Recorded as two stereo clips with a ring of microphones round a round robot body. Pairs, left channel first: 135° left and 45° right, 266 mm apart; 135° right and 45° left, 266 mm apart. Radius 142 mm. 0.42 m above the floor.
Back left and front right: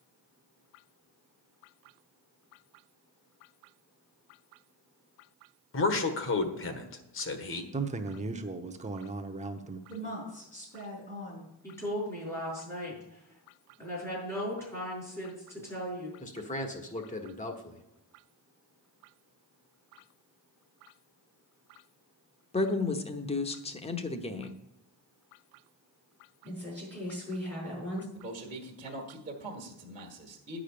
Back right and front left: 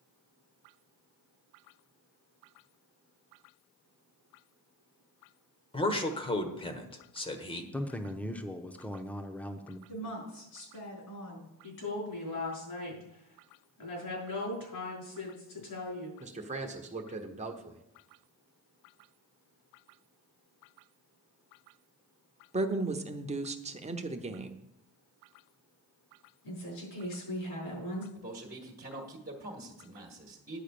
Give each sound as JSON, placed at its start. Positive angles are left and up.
{"t": 5.7, "sound": "a man speaking", "azimuth_deg": 160, "distance_m": 1.4}
{"t": 7.7, "sound": "a man speaking", "azimuth_deg": -55, "distance_m": 0.8}
{"t": 9.9, "sound": "a woman speaking", "azimuth_deg": -165, "distance_m": 6.0}
{"t": 11.6, "sound": "a woman speaking", "azimuth_deg": -145, "distance_m": 6.0}
{"t": 16.2, "sound": "a man speaking", "azimuth_deg": 90, "distance_m": 1.6}
{"t": 22.5, "sound": "a woman speaking", "azimuth_deg": 90, "distance_m": 1.0}
{"t": 26.4, "sound": "a woman speaking", "azimuth_deg": -140, "distance_m": 6.5}
{"t": 28.1, "sound": "a man speaking", "azimuth_deg": 5, "distance_m": 1.5}